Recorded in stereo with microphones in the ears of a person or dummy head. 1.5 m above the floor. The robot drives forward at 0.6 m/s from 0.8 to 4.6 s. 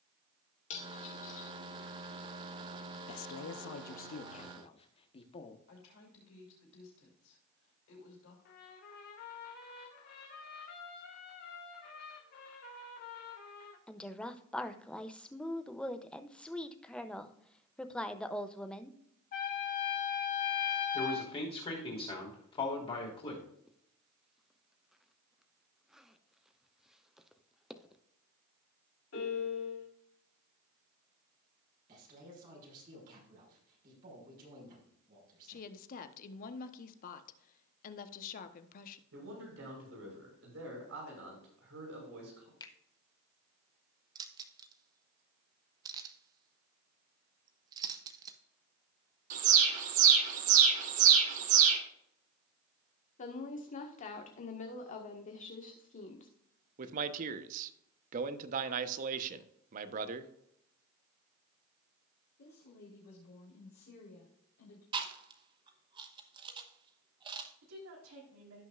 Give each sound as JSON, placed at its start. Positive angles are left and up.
{"t": 0.7, "sound": "cutlery clinking", "side_deg": 40, "distance_m": 3.0}
{"t": 3.1, "sound": "a man speaking", "side_deg": 85, "distance_m": 0.6}
{"t": 5.7, "sound": "a woman speaking", "side_deg": 80, "distance_m": 5.5}
{"t": 8.4, "sound": "a trumpet", "side_deg": 60, "distance_m": 2.0}
{"t": 13.9, "sound": "a woman speaking", "side_deg": 5, "distance_m": 0.6}
{"t": 19.3, "sound": "a trumpet", "side_deg": 35, "distance_m": 1.0}
{"t": 20.9, "sound": "a man speaking", "side_deg": 30, "distance_m": 3.0}
{"t": 23.7, "sound": "a zipper", "side_deg": 0, "distance_m": 0.5}
{"t": 29.1, "sound": "a piano", "side_deg": 80, "distance_m": 4.0}
{"t": 31.9, "sound": "a man speaking", "side_deg": -50, "distance_m": 5.5}
{"t": 35.5, "sound": "a woman speaking", "side_deg": 50, "distance_m": 0.9}
{"t": 39.1, "sound": "a man speaking", "side_deg": -85, "distance_m": 6.0}
{"t": 42.6, "sound": "a finger snap", "side_deg": 20, "distance_m": 0.7}
{"t": 44.1, "sound": "keys jangling", "side_deg": -25, "distance_m": 0.7}
{"t": 49.3, "sound": "an alarm", "side_deg": -40, "distance_m": 1.5}
{"t": 53.2, "sound": "a woman speaking", "side_deg": 45, "distance_m": 1.5}
{"t": 56.8, "sound": "a man speaking", "side_deg": -50, "distance_m": 0.9}
{"t": 62.4, "sound": "a woman speaking", "side_deg": 60, "distance_m": 3.5}
{"t": 64.9, "sound": "chewing", "side_deg": -30, "distance_m": 0.9}
{"t": 67.6, "sound": "a woman speaking", "side_deg": -85, "distance_m": 4.5}